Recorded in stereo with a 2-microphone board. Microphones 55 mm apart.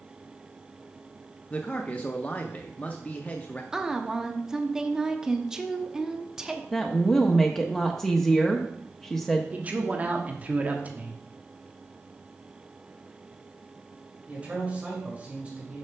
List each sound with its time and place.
1.5 s a man speaking: 25° left (ahead or behind), 0.7 m
3.7 s a woman speaking: 10° right (ahead or behind), 1.0 m
6.7 s a woman speaking: 10° left (ahead or behind), 0.8 m
9.5 s a man speaking: 30° right (ahead or behind), 1.3 m
14.3 s a man speaking: 25° right (ahead or behind), 3.5 m